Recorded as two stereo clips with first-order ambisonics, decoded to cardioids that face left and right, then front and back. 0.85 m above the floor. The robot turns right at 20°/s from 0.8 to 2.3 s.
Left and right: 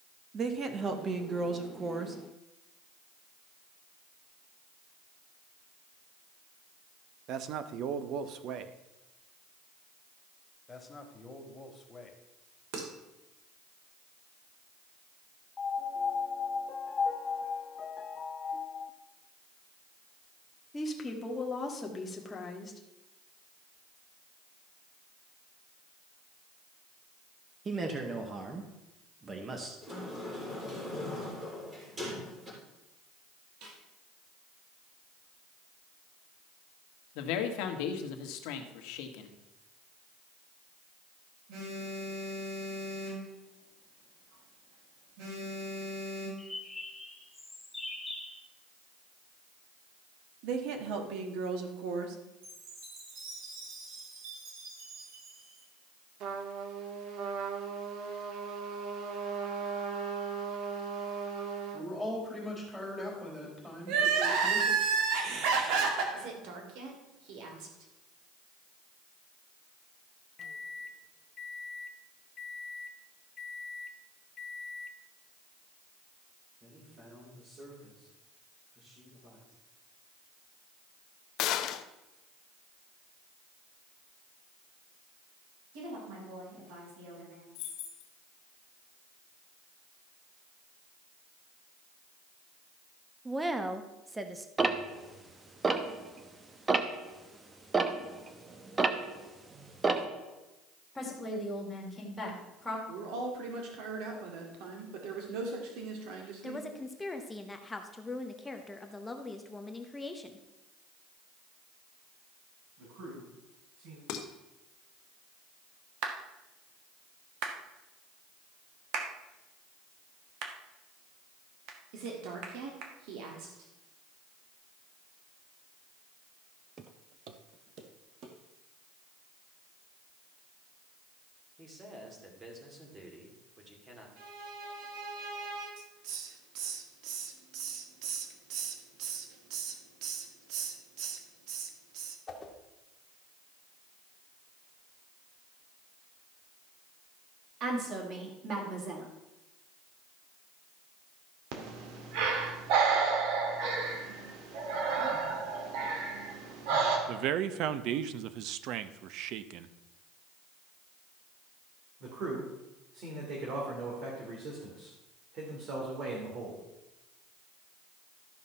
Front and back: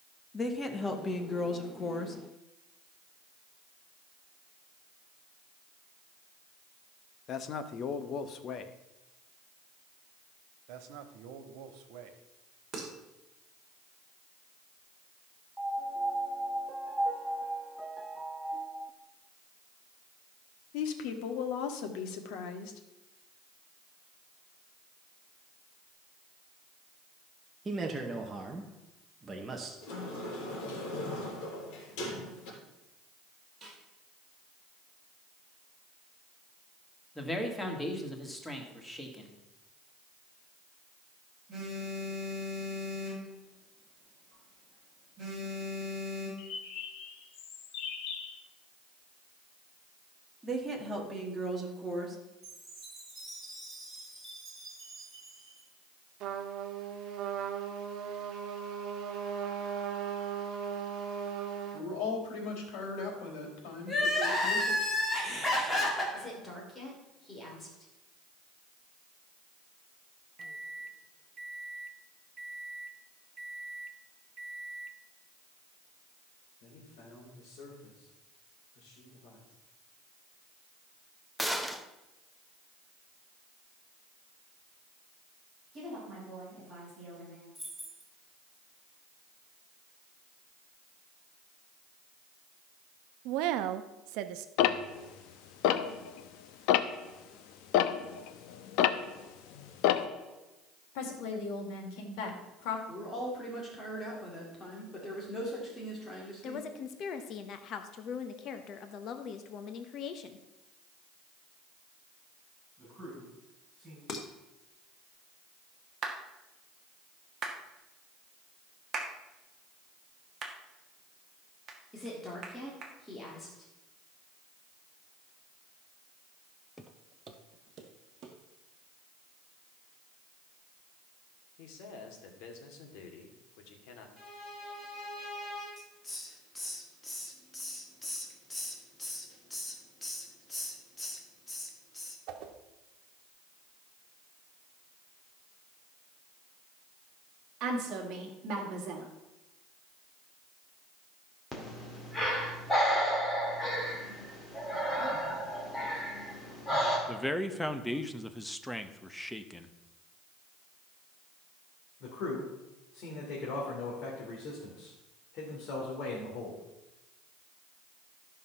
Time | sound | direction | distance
0.3 | a woman speaking | 60° right | 1.0 m
7.3 | a man speaking | 50° right | 0.8 m
10.7 | a man speaking | 165° left | 1.3 m
12.7 | dishes clattering | 110° right | 2 m
15.6 | a piano | 105° left | 0.5 m
20.7 | a woman speaking | 15° left | 1.4 m
27.6 | a man speaking | 130° right | 0.9 m
29.8 | a sliding door | 20° right | 3.5 m
33.6 | a snare drum | 105° right | 6 m
37.1 | a man speaking | 80° left | 1.5 m
41.5 | a phone buzzing | 105° right | 6 m
46.4 | a bird | 5° left | 1.4 m
50.4 | a woman speaking | 100° right | 1.8 m
52.4 | a chime | 90° right | 5 m
56.2 | a trumpet | 135° right | 1.1 m
61.7 | a man speaking | 5° right | 4 m
63.9 | crying | 75° right | 1.9 m
66.1 | a woman speaking | 75° right | 3 m
70.4 | a microwave | 135° left | 0.6 m
76.6 | a man speaking | 25° right | 3.5 m
81.4 | a gunshot | 90° left | 0.6 m
85.7 | a woman speaking | 100° right | 5.5 m
87.5 | keys jangling | 90° left | 1.7 m
93.2 | a woman speaking | 170° right | 0.7 m
94.6 | ticking | 15° right | 0.7 m
101.0 | a woman speaking | 5° left | 2.5 m
102.9 | a man speaking | 70° right | 2 m
106.4 | a woman speaking | 15° left | 0.8 m
112.8 | a man speaking | 90° right | 6 m
114.1 | dishes clattering | 55° left | 1.3 m
116.0 | a clap | 115° right | 1.5 m
121.9 | a woman speaking | 80° right | 1.7 m
126.8 | footsteps | 70° right | 0.8 m
131.6 | a man speaking | 15° right | 2 m
134.2 | a violin | 85° right | 5 m
135.8 | a hiss | 80° right | 1.2 m
142.3 | a whoosh | 160° left | 1.2 m
147.6 | a woman speaking | 135° right | 2 m
151.5 | breathing | 80° right | 2 m
157.1 | a man speaking | 85° right | 0.6 m
162.0 | a man speaking | 40° right | 2.5 m